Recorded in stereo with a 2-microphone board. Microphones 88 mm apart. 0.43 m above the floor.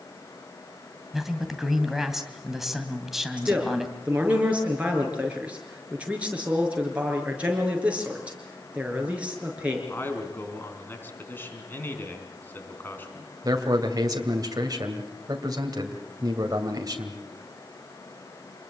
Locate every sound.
1.1 s a man speaking: 5° right (ahead or behind), 2.5 m
3.4 s a man speaking: 15° right (ahead or behind), 6 m
9.9 s a man speaking: 25° left (ahead or behind), 4 m
13.4 s a man speaking: 50° right (ahead or behind), 2 m